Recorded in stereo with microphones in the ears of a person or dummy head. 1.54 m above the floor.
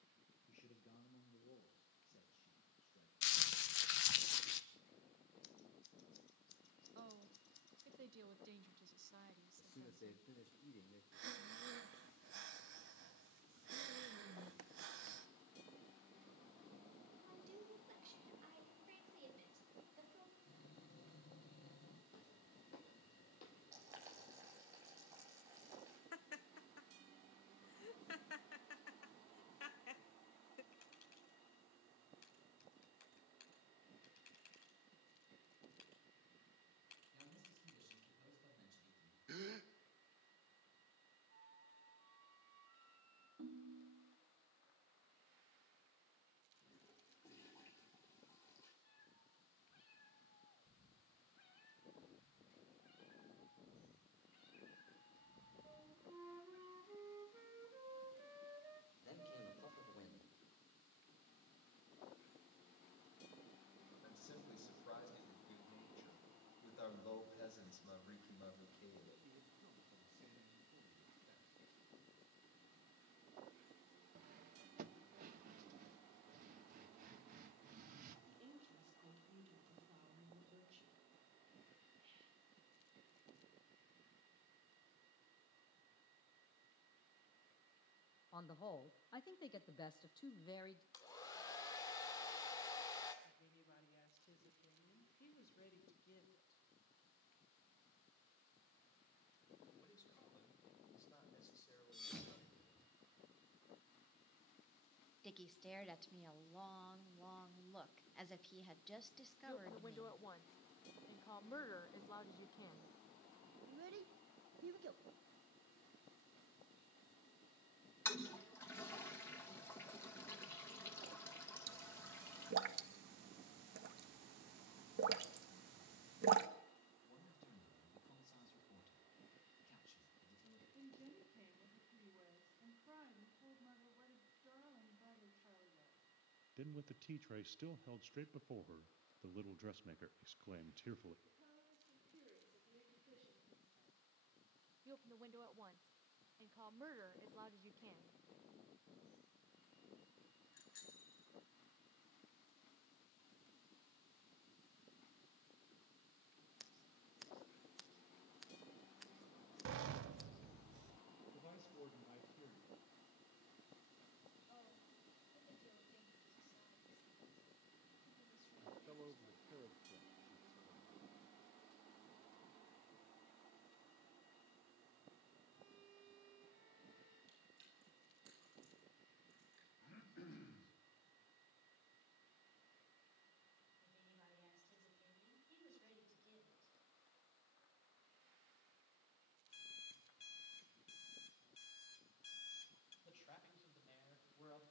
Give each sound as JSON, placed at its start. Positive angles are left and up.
{"t": 0.5, "sound": "a man speaking", "side_deg": 40, "distance_m": 1.7}
{"t": 3.2, "sound": "crumpling", "side_deg": 75, "distance_m": 1.5}
{"t": 5.4, "sound": "scissors", "side_deg": 60, "distance_m": 1.1}
{"t": 7.0, "sound": "a woman speaking", "side_deg": -60, "distance_m": 1.1}
{"t": 9.6, "sound": "a man speaking", "side_deg": 50, "distance_m": 1.1}
{"t": 11.1, "sound": "breathing", "side_deg": -75, "distance_m": 1.1}
{"t": 17.1, "sound": "a woman speaking", "side_deg": -45, "distance_m": 6.0}
{"t": 20.4, "sound": "breathing", "side_deg": 60, "distance_m": 1.2}
{"t": 22.1, "sound": "footsteps", "side_deg": 65, "distance_m": 4.5}
{"t": 23.7, "sound": "boiling", "side_deg": -15, "distance_m": 7.5}
{"t": 26.1, "sound": "laughter", "side_deg": 75, "distance_m": 0.7}
{"t": 30.7, "sound": "tapping", "side_deg": 55, "distance_m": 8.5}
{"t": 37.1, "sound": "a man speaking", "side_deg": -60, "distance_m": 9.5}
{"t": 39.3, "sound": "a gasp", "side_deg": -60, "distance_m": 1.2}
{"t": 41.3, "sound": "a flute", "side_deg": -70, "distance_m": 6.5}
{"t": 43.4, "sound": "a ringtone", "side_deg": -75, "distance_m": 1.7}
{"t": 46.6, "sound": "a toilet flushing", "side_deg": 15, "distance_m": 4.5}
{"t": 48.9, "sound": "a cat meowing", "side_deg": 60, "distance_m": 4.5}
{"t": 55.6, "sound": "a flute", "side_deg": -15, "distance_m": 4.0}
{"t": 59.0, "sound": "a man speaking", "side_deg": 85, "distance_m": 5.0}
{"t": 64.0, "sound": "a man speaking", "side_deg": 75, "distance_m": 5.0}
{"t": 69.2, "sound": "a man speaking", "side_deg": -75, "distance_m": 3.0}
{"t": 74.2, "sound": "cutlery clinking", "side_deg": -50, "distance_m": 1.2}
{"t": 78.3, "sound": "a woman speaking", "side_deg": -35, "distance_m": 5.0}
{"t": 82.0, "sound": "whispering", "side_deg": -30, "distance_m": 8.0}
{"t": 88.3, "sound": "a man speaking", "side_deg": 25, "distance_m": 0.7}
{"t": 90.9, "sound": "a hair dryer", "side_deg": 20, "distance_m": 2.5}
{"t": 93.2, "sound": "a woman speaking", "side_deg": 50, "distance_m": 3.0}
{"t": 99.8, "sound": "a man speaking", "side_deg": 25, "distance_m": 6.0}
{"t": 101.9, "sound": "a thud", "side_deg": 5, "distance_m": 5.0}
{"t": 105.2, "sound": "a woman speaking", "side_deg": 0, "distance_m": 1.2}
{"t": 109.5, "sound": "a woman speaking", "side_deg": 20, "distance_m": 0.7}
{"t": 113.7, "sound": "a child speaking", "side_deg": -60, "distance_m": 0.7}
{"t": 118.0, "sound": "a toilet flushing", "side_deg": 10, "distance_m": 1.8}
{"t": 121.7, "sound": "a pop", "side_deg": -65, "distance_m": 1.2}
{"t": 127.0, "sound": "a man speaking", "side_deg": 50, "distance_m": 8.0}
{"t": 130.7, "sound": "a woman speaking", "side_deg": -15, "distance_m": 3.5}
{"t": 136.6, "sound": "a man speaking", "side_deg": -55, "distance_m": 0.6}
{"t": 141.2, "sound": "a woman speaking", "side_deg": -40, "distance_m": 4.5}
{"t": 144.8, "sound": "a woman speaking", "side_deg": -15, "distance_m": 0.8}
{"t": 150.5, "sound": "a bicycle bell", "side_deg": 85, "distance_m": 5.5}
{"t": 156.6, "sound": "scissors", "side_deg": 0, "distance_m": 1.2}
{"t": 159.7, "sound": "a sliding door", "side_deg": -85, "distance_m": 0.6}
{"t": 161.3, "sound": "a man speaking", "side_deg": 35, "distance_m": 2.5}
{"t": 164.5, "sound": "a woman speaking", "side_deg": 40, "distance_m": 5.0}
{"t": 168.6, "sound": "a man speaking", "side_deg": -15, "distance_m": 0.7}
{"t": 175.5, "sound": "a violin", "side_deg": -80, "distance_m": 9.0}
{"t": 177.3, "sound": "chewing", "side_deg": -65, "distance_m": 8.5}
{"t": 179.8, "sound": "throat clearing", "side_deg": 60, "distance_m": 4.0}
{"t": 183.8, "sound": "a woman speaking", "side_deg": -15, "distance_m": 10.0}
{"t": 189.5, "sound": "an alarm clock", "side_deg": 35, "distance_m": 1.5}
{"t": 193.1, "sound": "a man speaking", "side_deg": 40, "distance_m": 7.0}